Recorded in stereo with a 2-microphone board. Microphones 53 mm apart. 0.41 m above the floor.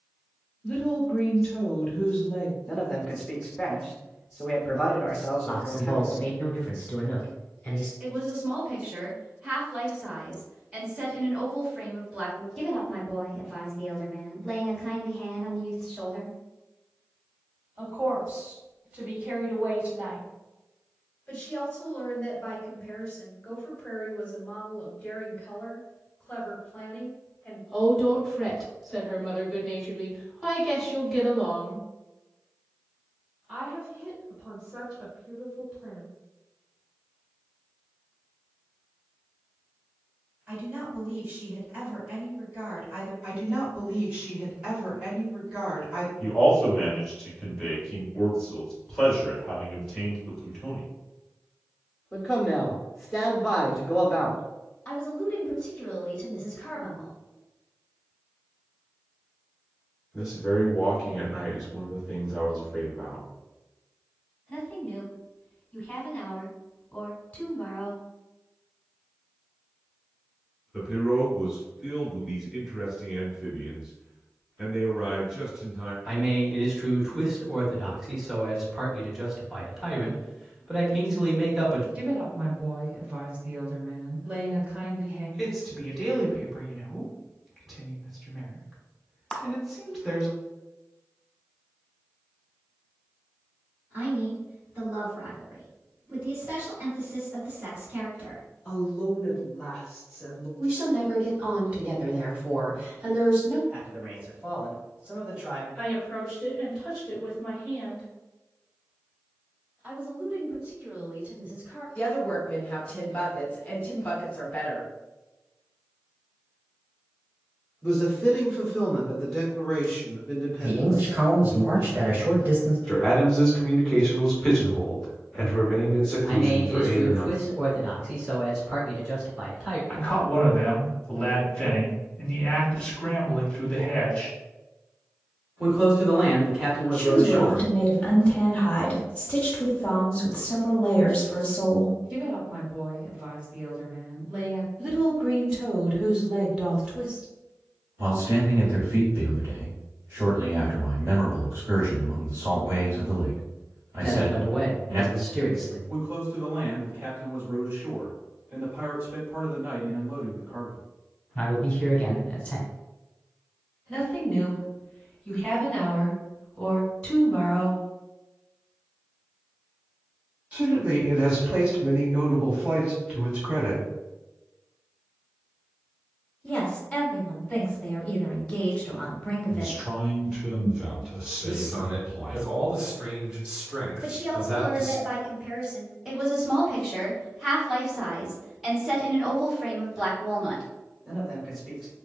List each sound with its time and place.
0.6 s a woman speaking: 20° left (ahead or behind), 0.7 m
2.7 s a man speaking: 10° left (ahead or behind), 0.8 m
5.5 s a man speaking: 30° left (ahead or behind), 1.0 m
8.0 s a woman speaking: 20° right (ahead or behind), 1.2 m
12.6 s a woman speaking: 5° left (ahead or behind), 1.2 m
17.8 s a woman speaking: 35° right (ahead or behind), 1.8 m
21.3 s a woman speaking: 25° left (ahead or behind), 1.6 m
27.7 s a woman speaking: centre (ahead or behind), 1.0 m
33.5 s a woman speaking: 15° right (ahead or behind), 1.4 m
40.5 s a woman speaking: 35° right (ahead or behind), 1.9 m
43.2 s a woman speaking: 15° right (ahead or behind), 1.8 m
46.2 s a man speaking: 5° left (ahead or behind), 1.4 m
52.1 s a man speaking: 5° left (ahead or behind), 0.8 m
54.9 s a woman speaking: 20° left (ahead or behind), 1.0 m
60.1 s a man speaking: centre (ahead or behind), 1.1 m
64.5 s a woman speaking: 20° left (ahead or behind), 1.1 m
70.7 s a man speaking: 10° right (ahead or behind), 1.1 m
76.0 s a man speaking: 10° right (ahead or behind), 1.0 m
82.0 s a woman speaking: 25° right (ahead or behind), 1.0 m
85.4 s a woman speaking: centre (ahead or behind), 1.0 m
89.3 s a clap: 10° left (ahead or behind), 0.5 m
93.9 s a woman speaking: 30° right (ahead or behind), 1.2 m
98.7 s a woman speaking: 5° right (ahead or behind), 1.5 m
100.6 s a woman speaking: 25° right (ahead or behind), 1.3 m
103.7 s a man speaking: 25° right (ahead or behind), 2.0 m
105.8 s a woman speaking: 10° right (ahead or behind), 1.7 m
109.8 s a woman speaking: 25° right (ahead or behind), 1.5 m
112.0 s a woman speaking: 30° left (ahead or behind), 0.9 m
117.8 s a man speaking: 10° left (ahead or behind), 0.8 m
120.6 s a man speaking: 35° right (ahead or behind), 1.7 m
122.9 s a man speaking: 10° left (ahead or behind), 0.9 m
126.3 s a man speaking: 15° right (ahead or behind), 1.5 m
129.9 s a man speaking: 20° left (ahead or behind), 1.2 m
135.6 s a man speaking: 15° right (ahead or behind), 0.9 m
136.9 s a woman speaking: 25° left (ahead or behind), 0.9 m
142.1 s a woman speaking: 20° right (ahead or behind), 1.6 m
144.8 s a woman speaking: 20° right (ahead or behind), 0.8 m
148.0 s a man speaking: 45° right (ahead or behind), 1.1 m
154.0 s a man speaking: centre (ahead or behind), 0.9 m
155.9 s a man speaking: 45° right (ahead or behind), 1.1 m
161.3 s a man speaking: 20° left (ahead or behind), 1.0 m
163.9 s a woman speaking: 15° left (ahead or behind), 1.9 m
170.5 s a man speaking: 25° right (ahead or behind), 1.4 m
176.4 s a woman speaking: 20° left (ahead or behind), 0.9 m
179.5 s a man speaking: 10° right (ahead or behind), 1.3 m
181.4 s a man speaking: 20° right (ahead or behind), 0.9 m
184.0 s a woman speaking: 20° right (ahead or behind), 0.8 m
186.1 s a woman speaking: 5° right (ahead or behind), 1.3 m
191.1 s a man speaking: centre (ahead or behind), 1.4 m